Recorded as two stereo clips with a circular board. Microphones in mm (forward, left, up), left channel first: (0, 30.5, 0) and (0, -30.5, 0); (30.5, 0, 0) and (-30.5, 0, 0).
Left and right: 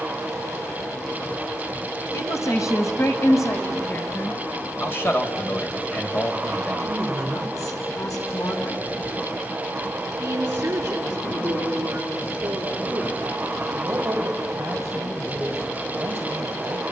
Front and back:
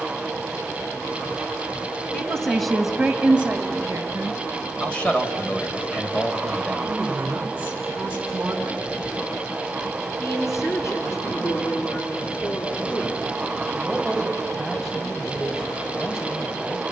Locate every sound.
2.1 s a woman speaking: 75° left, 2 m; by 4.7 s 140° left, 2.5 m
4.8 s a man speaking: 60° left, 2 m
6.8 s a woman speaking: 115° left, 3.5 m
10.2 s a woman speaking: 40° right, 4 m
13.7 s a man speaking: 75° right, 2 m